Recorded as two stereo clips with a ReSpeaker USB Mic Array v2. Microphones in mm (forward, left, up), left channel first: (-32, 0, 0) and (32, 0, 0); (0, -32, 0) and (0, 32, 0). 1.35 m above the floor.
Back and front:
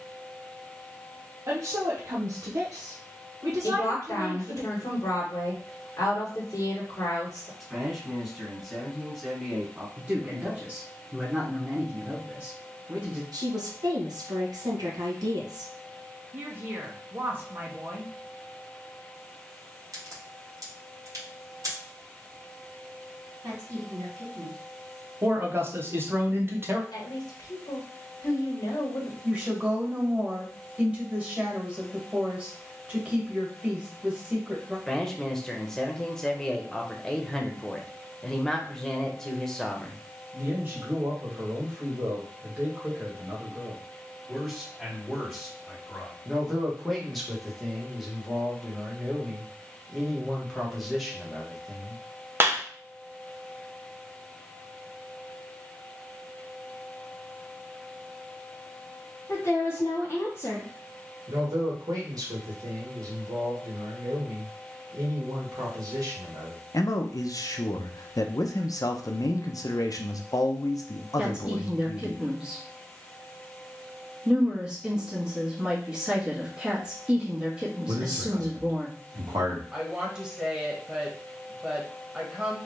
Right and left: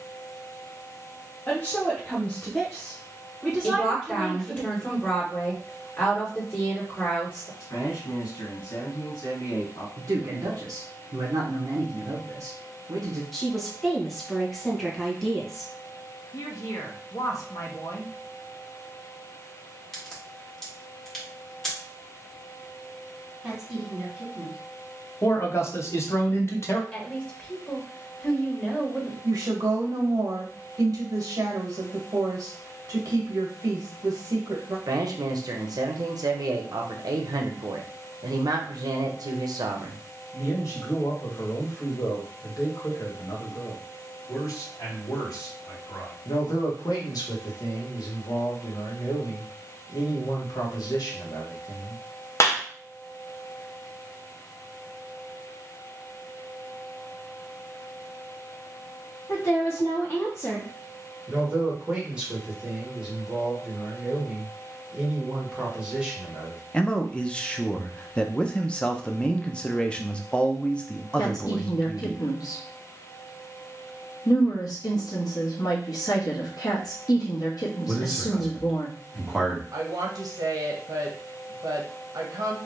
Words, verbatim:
And so it comes to this. We decided he walked down, he turned from Broadway, out of the theatre crowds. Spanish minister in seventeen seventy-eight of the Duke and Duchess, who had not known anything about this. Wait did it? She was famous for eccentric ideas. Here, here, Wasp, my boy. That's eating your kidney. Or Augustus is thrown into terror. At least people who you know wouldn't. You shall go no more into the shadows of the forest to keep your feast with secret. Spanish minister in seventeen seventy-eight offered eight hundred for it, that he might present it to his sovereign. In the end, she grew up of her own free will, a day quicker than another girl. Worse and worse, I cried. No real acquaintance with the thing is involved in our knowing any one proposition about a thing. But there was no answer. No real acquaintance with the thing is involved in our knowing any one proposition about it. Emo is sure that with himself the main consideration was always the other Cats boy. Eating their kittens. Numerous instances might be cited of cats eating their kittens as soon as born. Inquired. I want to say it, but but I come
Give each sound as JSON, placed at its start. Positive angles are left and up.
{"t": 1.5, "sound": "a woman speaking", "azimuth_deg": -35, "distance_m": 0.8}
{"t": 3.6, "sound": "a woman speaking", "azimuth_deg": -150, "distance_m": 1.4}
{"t": 7.6, "sound": "a man speaking", "azimuth_deg": -80, "distance_m": 2.5}
{"t": 10.0, "sound": "a man speaking", "azimuth_deg": 70, "distance_m": 1.2}
{"t": 13.3, "sound": "a woman speaking", "azimuth_deg": 0, "distance_m": 1.4}
{"t": 16.3, "sound": "a woman speaking", "azimuth_deg": -55, "distance_m": 1.4}
{"t": 19.9, "sound": "a crack", "azimuth_deg": -5, "distance_m": 1.7}
{"t": 23.4, "sound": "a woman speaking", "azimuth_deg": 10, "distance_m": 2.5}
{"t": 25.2, "sound": "a man speaking", "azimuth_deg": -50, "distance_m": 1.0}
{"t": 26.9, "sound": "a woman speaking", "azimuth_deg": -160, "distance_m": 1.3}
{"t": 29.2, "sound": "a woman speaking", "azimuth_deg": 70, "distance_m": 1.8}
{"t": 34.9, "sound": "a man speaking", "azimuth_deg": 100, "distance_m": 1.0}
{"t": 40.3, "sound": "a man speaking", "azimuth_deg": -60, "distance_m": 1.8}
{"t": 44.3, "sound": "a man speaking", "azimuth_deg": -85, "distance_m": 2.0}
{"t": 46.2, "sound": "a man speaking", "azimuth_deg": -90, "distance_m": 1.5}
{"t": 52.4, "sound": "a clap", "azimuth_deg": -50, "distance_m": 1.0}
{"t": 59.3, "sound": "a woman speaking", "azimuth_deg": -135, "distance_m": 1.2}
{"t": 61.3, "sound": "a man speaking", "azimuth_deg": 15, "distance_m": 1.9}
{"t": 66.7, "sound": "a man speaking", "azimuth_deg": -165, "distance_m": 0.7}
{"t": 71.2, "sound": "a woman speaking", "azimuth_deg": -75, "distance_m": 1.6}
{"t": 77.9, "sound": "a man speaking", "azimuth_deg": 5, "distance_m": 1.8}
{"t": 79.7, "sound": "a woman speaking", "azimuth_deg": 75, "distance_m": 1.5}